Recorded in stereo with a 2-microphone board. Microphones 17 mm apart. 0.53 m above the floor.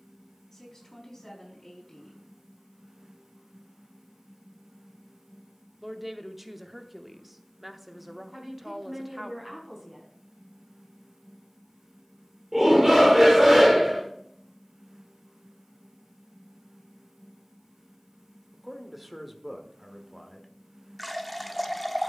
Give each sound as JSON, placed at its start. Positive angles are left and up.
{"t": 0.5, "sound": "a woman speaking", "side_deg": 20, "distance_m": 4.0}
{"t": 5.8, "sound": "a woman speaking", "side_deg": -10, "distance_m": 0.8}
{"t": 8.3, "sound": "a woman speaking", "side_deg": -20, "distance_m": 4.0}
{"t": 12.5, "sound": "a shout", "side_deg": -25, "distance_m": 1.3}
{"t": 18.5, "sound": "a man speaking", "side_deg": -10, "distance_m": 1.3}
{"t": 21.0, "sound": "a running tap", "side_deg": 0, "distance_m": 0.6}